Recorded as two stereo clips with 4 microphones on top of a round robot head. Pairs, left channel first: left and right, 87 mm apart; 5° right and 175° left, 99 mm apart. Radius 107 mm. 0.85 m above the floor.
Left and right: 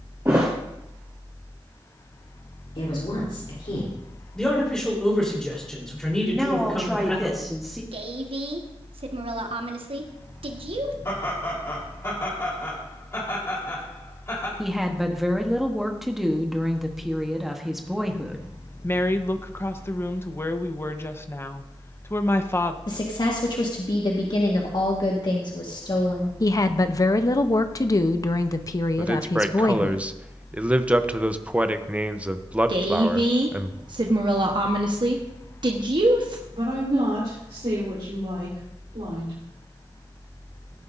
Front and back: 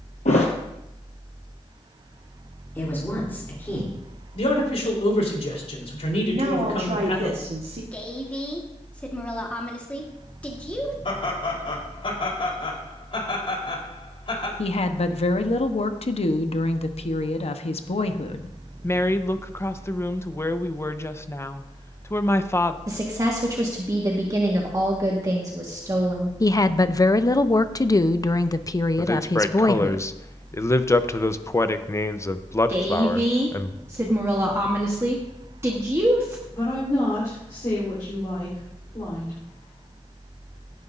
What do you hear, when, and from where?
0.2 s a thud: 20° right, 2.0 m
2.8 s a woman speaking: 65° left, 3.5 m
4.3 s a man speaking: 5° left, 3.5 m
6.3 s a woman speaking: straight behind, 1.7 m
7.9 s a woman speaking: 80° right, 1.5 m
11.1 s laughter: 25° left, 4 m
14.6 s a woman speaking: straight ahead, 1.1 m
18.8 s a woman speaking: 45° left, 0.9 m
22.9 s a woman speaking: 120° left, 1.6 m
26.4 s a woman speaking: 45° left, 0.8 m
29.0 s a man speaking: 30° right, 0.8 m
32.7 s a woman speaking: 120° right, 1.2 m
36.5 s a woman speaking: 60° right, 3.5 m